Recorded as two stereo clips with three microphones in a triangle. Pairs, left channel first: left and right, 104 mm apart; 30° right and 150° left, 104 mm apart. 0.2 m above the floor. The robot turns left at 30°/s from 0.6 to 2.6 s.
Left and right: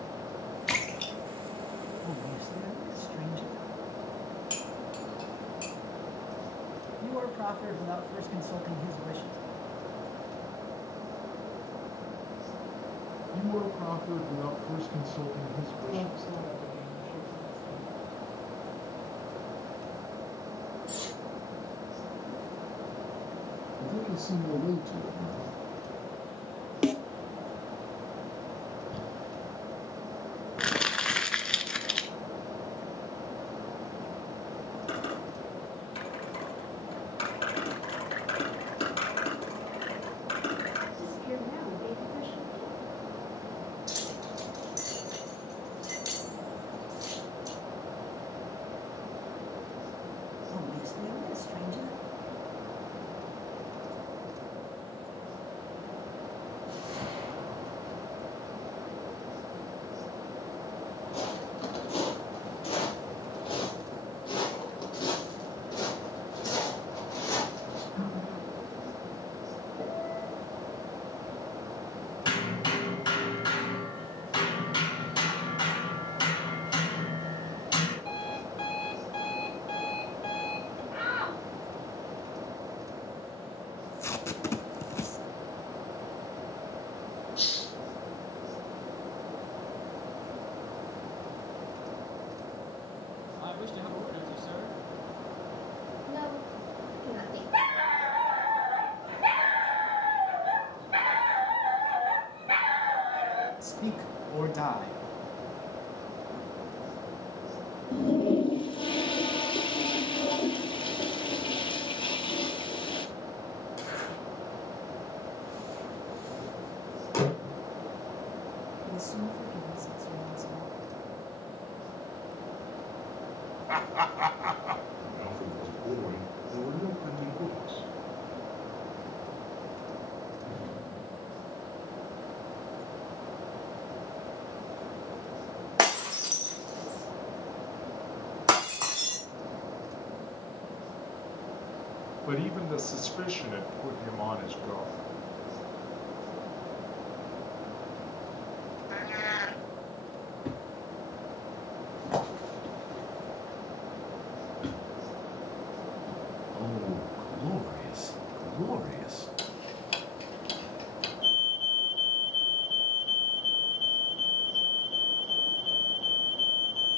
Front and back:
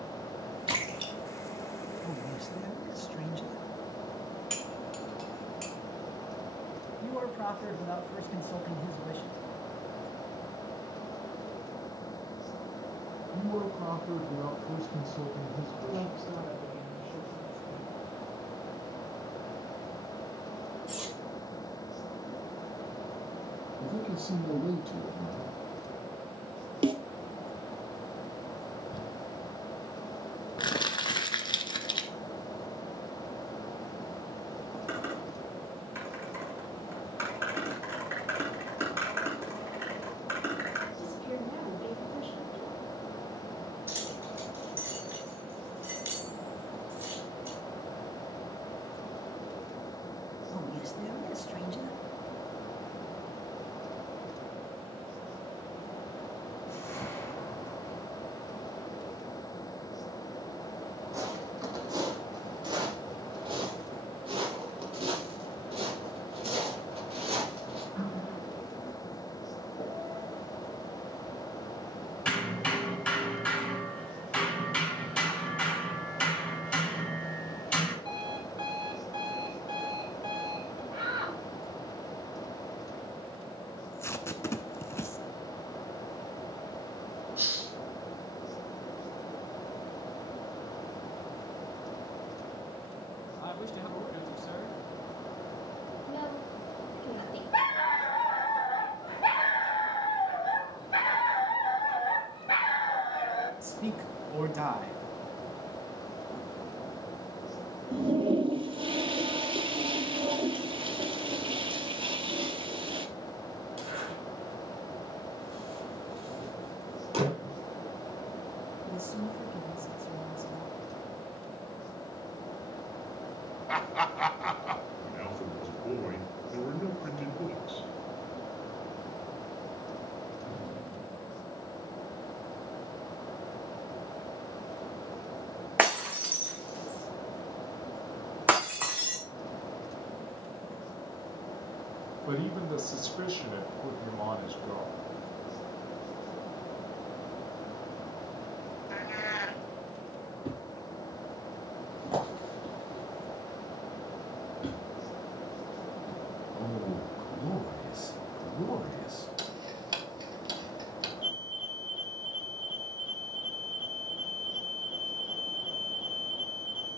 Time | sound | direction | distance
0.7 | a splash | 175° left | 3 m
2.0 | a man speaking | 100° right | 1.0 m
4.5 | cutlery clinking | 55° left | 1.5 m
7.0 | a man speaking | 65° right | 1.1 m
13.3 | a man speaking | 175° left | 1.2 m
15.8 | a woman speaking | 130° left | 6 m
20.9 | cutlery clinking | 125° right | 4 m
23.8 | a man speaking | 145° left | 6.5 m
26.8 | a snare drum | 175° right | 0.7 m
28.9 | crumpling | 10° left | 0.8 m
34.9 | typing on a keyboard | 85° left | 5 m
41.0 | a woman speaking | 160° left | 8 m
43.9 | keys jangling | 145° right | 5.5 m
50.5 | a man speaking | 125° right | 1.4 m
56.7 | a whoosh | 85° right | 2.5 m
61.1 | footsteps | 95° left | 4.5 m
68.0 | a running tap | 75° left | 3.5 m
69.8 | a piano | 15° right | 1.8 m
72.2 | hammering | 50° left | 5 m
78.0 | an alarm clock | 115° left | 1.3 m
80.9 | a shout | 165° right | 5 m
83.8 | tape being pulled | 30° left | 0.7 m
87.4 | a hiss | 80° left | 1.9 m
93.4 | a man speaking | 70° right | 1.4 m
96.1 | a woman speaking | 45° right | 4 m
97.5 | a dog barking | 65° right | 0.9 m
103.6 | a man speaking | 105° left | 1.5 m
107.9 | a toilet flushing | 120° left | 0.7 m
113.8 | a zipper | 150° left | 5.5 m
118.9 | a woman speaking | 115° left | 1.0 m
123.7 | laughter | 100° right | 1.0 m
125.0 | a man speaking | 120° right | 3 m
130.4 | an explosion | 10° left | 2.5 m
135.8 | breaking glass | 135° right | 2.5 m
142.3 | a man speaking | 165° left | 1.6 m
148.9 | a cat meowing | 30° left | 0.8 m
150.4 | a thud | 170° right | 6 m
156.5 | a man speaking | 10° right | 1.5 m
159.4 | ticking | 110° left | 1.0 m
161.2 | a fire alarm | 40° right | 3 m